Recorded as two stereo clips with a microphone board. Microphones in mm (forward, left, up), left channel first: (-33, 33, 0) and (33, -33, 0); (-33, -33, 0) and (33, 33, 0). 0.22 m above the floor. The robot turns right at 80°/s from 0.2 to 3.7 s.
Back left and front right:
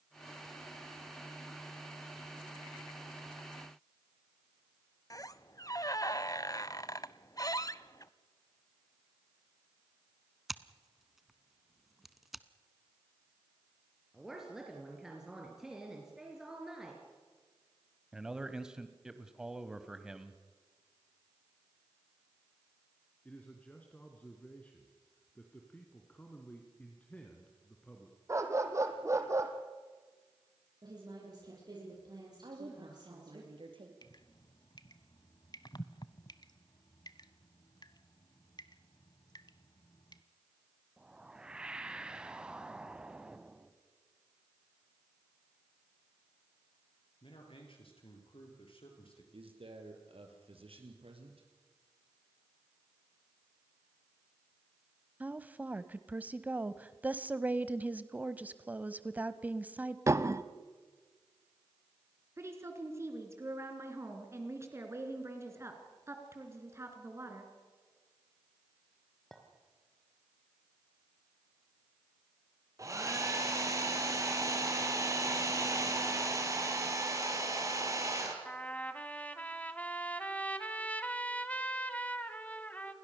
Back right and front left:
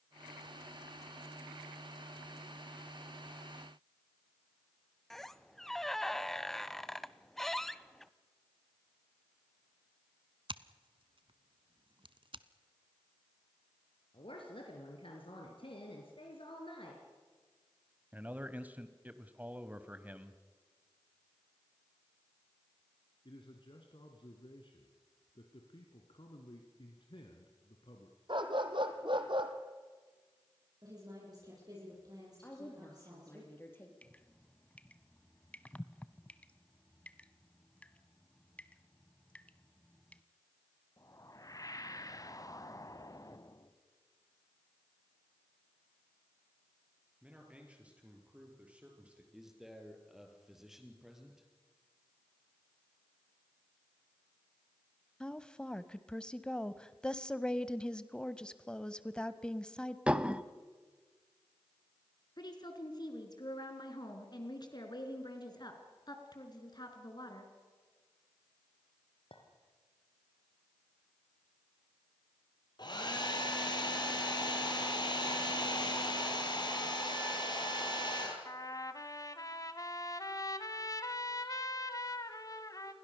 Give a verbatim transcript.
The worst-looking one comes on at ten and stays all night. In another instant, it was all over for him. It is a just observation that the people commonly intend the public. But his mind was kept busy with plans to I keep our sensory undertaking. Men are anxious to improve their circumstances. Is there a physician present? How far could Percy go, thus arrayed in his gorgeous clothes, without being sight-bitten? Pretty silken seaweeds grew around my home and reached their waving branches up, up towards the top of the water.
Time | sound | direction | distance
5.1 | a squeak | 140° left | 0.6 m
10.5 | scissors | 45° left | 0.8 m
14.1 | a woman speaking | 130° right | 4 m
18.1 | a man speaking | 20° left | 1.2 m
23.2 | a man speaking | 150° right | 2.5 m
28.3 | a dog barking | 15° left | 2 m
30.8 | a woman speaking | straight ahead | 8 m
32.4 | a woman speaking | 70° right | 4.5 m
34.0 | dripping | 155° left | 0.8 m
41.0 | a whoosh | 120° right | 1.1 m
47.2 | a man speaking | 120° left | 5.5 m
49.3 | a man speaking | 45° right | 4 m
55.2 | a woman speaking | 75° right | 0.9 m
60.1 | dishes clattering | 25° right | 0.8 m
62.4 | a woman speaking | 100° right | 3.5 m
69.3 | a clink | 140° right | 3 m
72.8 | a hair dryer | 100° right | 3.5 m
78.5 | a trumpet | 155° right | 1.3 m